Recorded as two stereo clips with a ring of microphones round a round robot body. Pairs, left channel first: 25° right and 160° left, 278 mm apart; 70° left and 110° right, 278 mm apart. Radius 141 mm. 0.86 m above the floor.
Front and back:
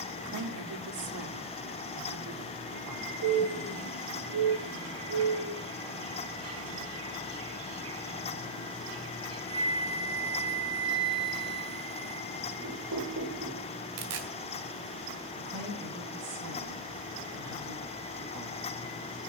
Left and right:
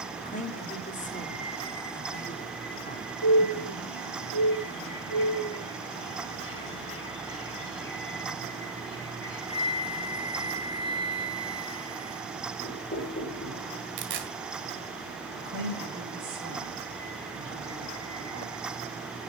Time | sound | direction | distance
0.2 | a woman speaking | 135° left | 2 m
3.2 | a bird | 115° left | 2 m
9.5 | a flute | 135° left | 2 m
12.6 | knocking | 125° left | 2.5 m
14.0 | tearing paper | 165° right | 2 m
15.4 | a woman speaking | 160° right | 5.5 m